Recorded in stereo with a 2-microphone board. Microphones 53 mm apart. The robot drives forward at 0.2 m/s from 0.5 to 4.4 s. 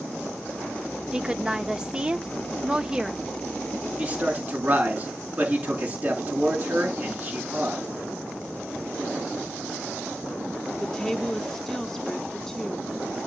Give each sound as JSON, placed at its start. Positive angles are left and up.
{"t": 1.1, "sound": "a woman speaking", "side_deg": -20, "distance_m": 0.7}
{"t": 4.0, "sound": "a man speaking", "side_deg": -35, "distance_m": 6.0}
{"t": 10.8, "sound": "a woman speaking", "side_deg": 10, "distance_m": 1.0}